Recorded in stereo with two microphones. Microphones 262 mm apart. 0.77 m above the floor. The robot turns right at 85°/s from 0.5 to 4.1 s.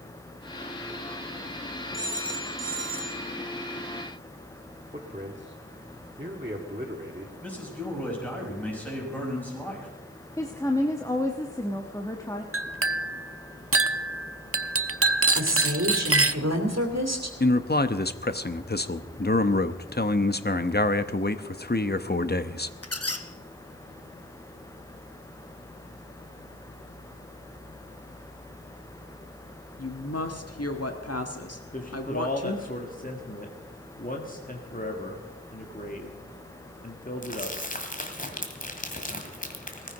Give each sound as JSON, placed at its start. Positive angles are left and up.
{"t": 1.9, "sound": "a phone ringing", "azimuth_deg": 145, "distance_m": 2.5}
{"t": 4.9, "sound": "a man speaking", "side_deg": -25, "distance_m": 1.8}
{"t": 7.4, "sound": "a man speaking", "side_deg": 5, "distance_m": 6.0}
{"t": 10.4, "sound": "a woman speaking", "side_deg": 10, "distance_m": 1.3}
{"t": 12.5, "sound": "a clink", "side_deg": -55, "distance_m": 0.6}
{"t": 15.3, "sound": "a woman speaking", "side_deg": -70, "distance_m": 2.5}
{"t": 17.4, "sound": "a man speaking", "side_deg": 35, "distance_m": 0.8}
{"t": 22.8, "sound": "a squeak", "side_deg": 60, "distance_m": 1.1}
{"t": 29.8, "sound": "a woman speaking", "side_deg": 60, "distance_m": 1.5}
{"t": 31.7, "sound": "a man speaking", "side_deg": 30, "distance_m": 1.7}
{"t": 37.2, "sound": "crumpling", "side_deg": 30, "distance_m": 2.0}